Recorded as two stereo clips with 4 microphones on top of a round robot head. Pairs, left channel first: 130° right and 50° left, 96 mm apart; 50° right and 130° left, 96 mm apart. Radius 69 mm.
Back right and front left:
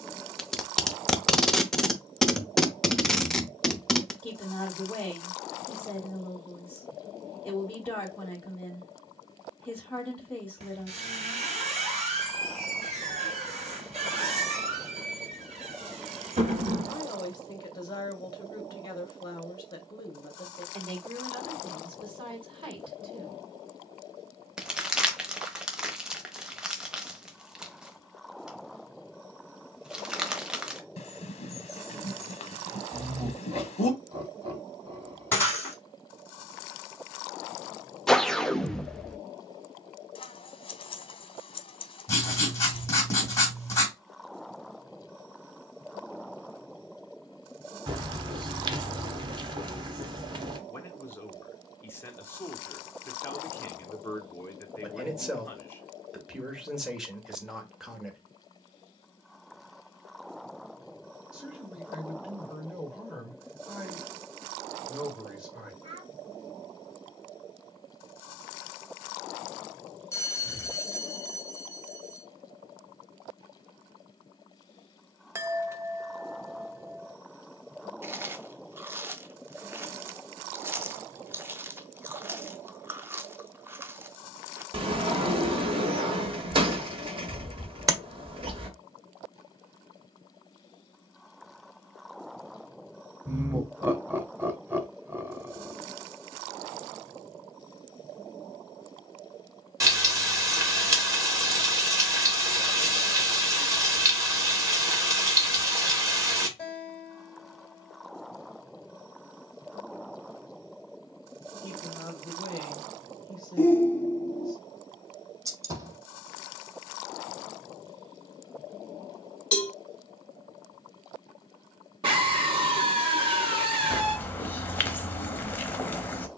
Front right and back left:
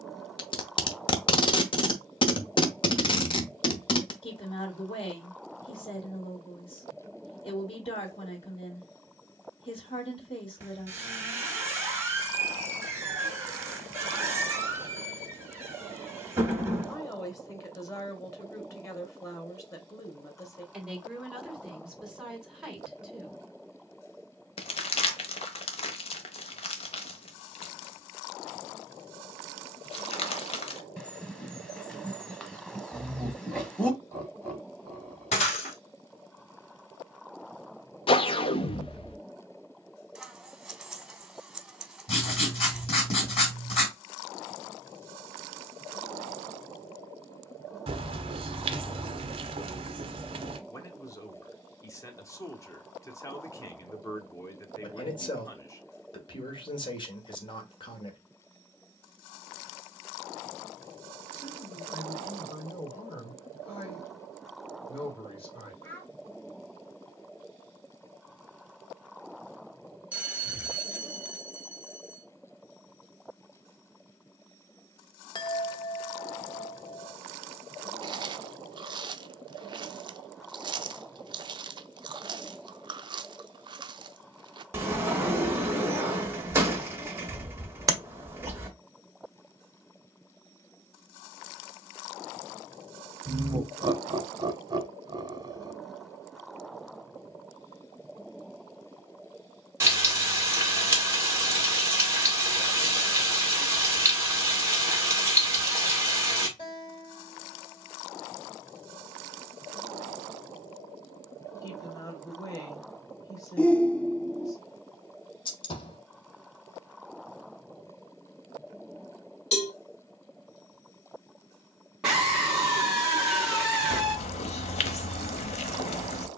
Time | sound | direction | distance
0.4 | tape being pulled | 45° right | 0.9 m
4.2 | a woman speaking | 55° right | 2.5 m
10.6 | a squeak | 60° left | 2 m
16.9 | a woman speaking | 95° right | 1.8 m
20.7 | a woman speaking | 50° left | 2.5 m
24.6 | crumpling | 35° right | 1.1 m
31.0 | a bird | 130° right | 0.9 m
32.9 | laughter | 25° left | 2.5 m
35.3 | breaking glass | 60° right | 2.5 m
38.1 | a whoosh | 45° right | 0.5 m
40.1 | scissors | 145° right | 0.8 m
42.1 | writing | 70° right | 2.5 m
47.9 | a bird | 95° left | 0.8 m
50.7 | a man speaking | 80° right | 1.2 m
54.8 | a man speaking | 35° right | 1.6 m
61.3 | a man speaking | 35° right | 2 m
65.8 | a child speaking | 20° left | 1.6 m
70.1 | a bell | 165° right | 0.8 m
75.3 | a chime | 15° right | 0.7 m
78.0 | chewing | 110° left | 0.6 m
84.7 | a sliding door | 65° left | 1.5 m
87.9 | tapping | 90° left | 1.3 m
93.2 | laughter | 105° left | 1.1 m
99.8 | frying | 85° left | 1.7 m
106.6 | a guitar | 50° right | 3 m
111.6 | a woman speaking | 95° right | 2 m
113.6 | a shout | 100° right | 0.8 m
115.5 | a gunshot | 10° right | 1.1 m
119.5 | a cowbell | 50° right | 3 m
122.0 | a scream | 50° left | 1.6 m
123.9 | a bird | 60° right | 0.7 m